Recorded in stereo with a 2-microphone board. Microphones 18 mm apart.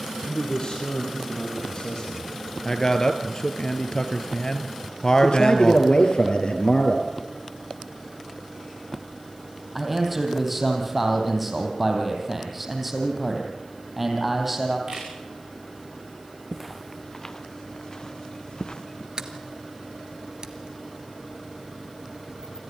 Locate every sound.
0.2 s a man speaking: 40° left (ahead or behind), 3.5 m
2.6 s a man speaking: 30° left (ahead or behind), 1.8 m
5.2 s a man speaking: 50° left (ahead or behind), 2.5 m
9.8 s a man speaking: 10° right (ahead or behind), 4 m
14.9 s a camera shutter: 35° right (ahead or behind), 8.5 m
16.5 s footsteps: 5° right (ahead or behind), 0.5 m; by 19.1 s 45° left (ahead or behind), 2 m
19.2 s a sliding door: 40° right (ahead or behind), 1.6 m